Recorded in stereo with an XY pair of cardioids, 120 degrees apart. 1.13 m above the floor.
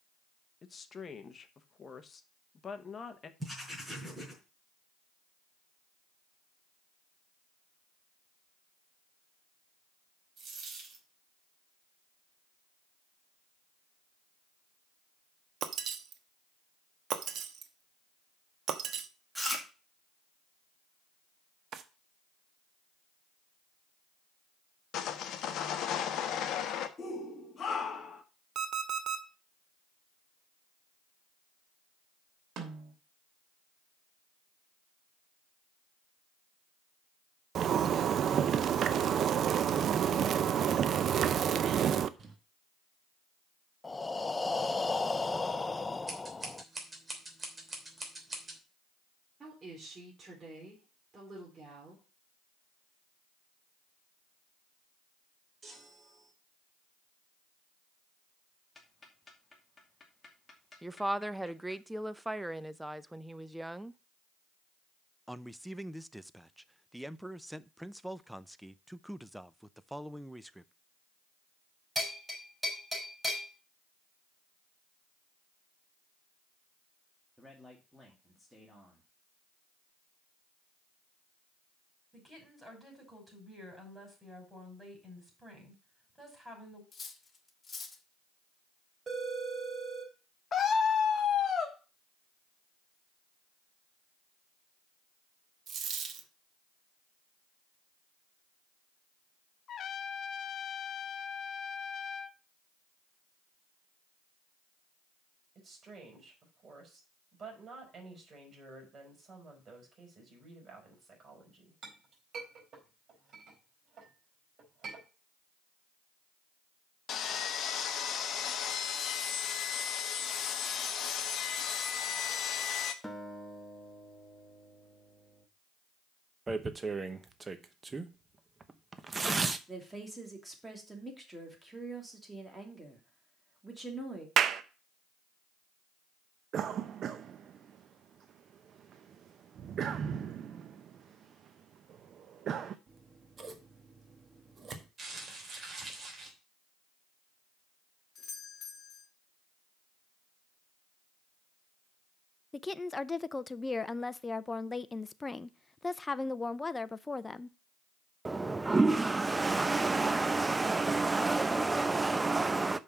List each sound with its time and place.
0.6 s a woman speaking: 30° left, 1.2 m
3.4 s writing: 10° right, 4.5 m
10.4 s a dropped coin: 45° right, 4 m
15.6 s breaking glass: 60° right, 1.1 m
19.4 s chewing: 5° right, 2 m
21.7 s a drawer: 60° right, 1.0 m
24.9 s sawing: 65° left, 1.2 m
27.0 s a shout: 35° left, 2.0 m
28.6 s an alarm clock: 55° right, 1.6 m
32.6 s a snare drum: 60° right, 2.5 m
37.5 s a zipper: 50° right, 0.6 m
42.2 s crumpling: 35° right, 1.8 m
43.8 s breathing: 20° left, 0.5 m
46.1 s scissors: 20° right, 3 m
49.4 s a woman speaking: 25° right, 4 m
55.6 s a chime: 30° right, 5 m
58.8 s ticking: 20° left, 2.5 m
60.8 s a woman speaking: 5° right, 0.6 m
65.3 s a man speaking: 5° right, 0.5 m
72.0 s a bell: 5° right, 6 m
77.4 s a man speaking: straight ahead, 2 m
82.1 s a woman speaking: 5° right, 6 m
86.9 s cutlery clinking: 25° left, 1.6 m
89.1 s a phone ringing: 25° right, 5 m
90.5 s a scream: 40° left, 1.1 m
95.7 s a dropped coin: 50° right, 1.5 m
99.7 s a trumpet: 50° left, 0.6 m
105.5 s a woman speaking: 35° right, 5 m
111.8 s a clink: 50° right, 4 m
117.1 s sawing: 55° left, 1.2 m
123.0 s a guitar: straight ahead, 1.4 m
126.5 s tearing paper: 25° right, 0.9 m
129.7 s a woman speaking: 10° right, 3 m
134.4 s a clap: 55° right, 0.7 m
136.5 s a cough: 50° right, 0.7 m
142.9 s scissors: 30° right, 1.6 m
145.0 s crumpling: 35° right, 3.5 m
148.2 s a doorbell: 40° left, 2.5 m
152.5 s a woman speaking: 20° left, 0.5 m
158.2 s a toilet flushing: 15° right, 0.5 m